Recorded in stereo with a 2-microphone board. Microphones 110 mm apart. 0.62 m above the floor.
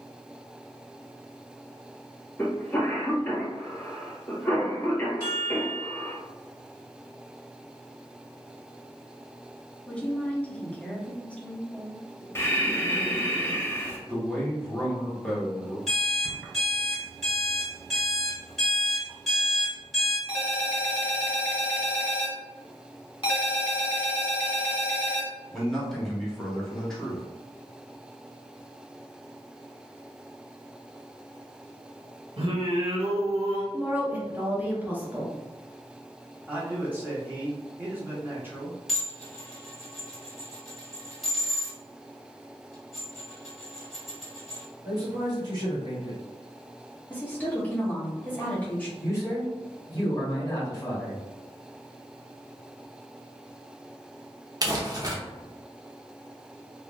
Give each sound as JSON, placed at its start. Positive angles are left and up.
{"t": 2.4, "sound": "a cough", "side_deg": 20, "distance_m": 1.0}
{"t": 5.2, "sound": "a chime", "side_deg": -15, "distance_m": 1.7}
{"t": 9.9, "sound": "a woman speaking", "side_deg": 10, "distance_m": 0.7}
{"t": 12.3, "sound": "breathing", "side_deg": 20, "distance_m": 0.5}
{"t": 14.1, "sound": "a man speaking", "side_deg": 10, "distance_m": 1.1}
{"t": 15.9, "sound": "an alarm clock", "side_deg": 0, "distance_m": 1.7}
{"t": 20.3, "sound": "a ringtone", "side_deg": 50, "distance_m": 0.9}
{"t": 25.5, "sound": "a man speaking", "side_deg": 5, "distance_m": 1.0}
{"t": 32.4, "sound": "singing", "side_deg": -65, "distance_m": 1.0}
{"t": 33.7, "sound": "a woman speaking", "side_deg": -15, "distance_m": 0.6}
{"t": 36.5, "sound": "a man speaking", "side_deg": -15, "distance_m": 1.1}
{"t": 38.9, "sound": "dishes clattering", "side_deg": -5, "distance_m": 1.9}
{"t": 44.8, "sound": "a man speaking", "side_deg": -40, "distance_m": 1.4}
{"t": 47.1, "sound": "a woman speaking", "side_deg": 15, "distance_m": 1.2}
{"t": 49.0, "sound": "a man speaking", "side_deg": 30, "distance_m": 1.6}
{"t": 54.6, "sound": "crumpling", "side_deg": -35, "distance_m": 0.6}